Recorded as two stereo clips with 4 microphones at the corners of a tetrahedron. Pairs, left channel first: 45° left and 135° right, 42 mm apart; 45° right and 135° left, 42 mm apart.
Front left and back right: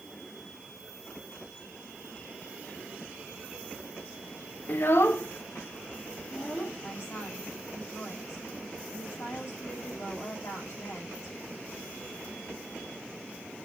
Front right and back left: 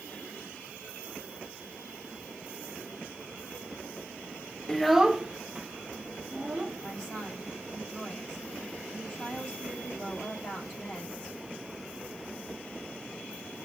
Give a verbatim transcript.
No. No. My son, enjoy it. When the trials prove lower, doubt to end.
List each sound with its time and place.
4.7 s a child speaking: 25° left, 0.6 m; by 6.7 s 80° left, 3.5 m
6.8 s a woman speaking: 35° left, 10 m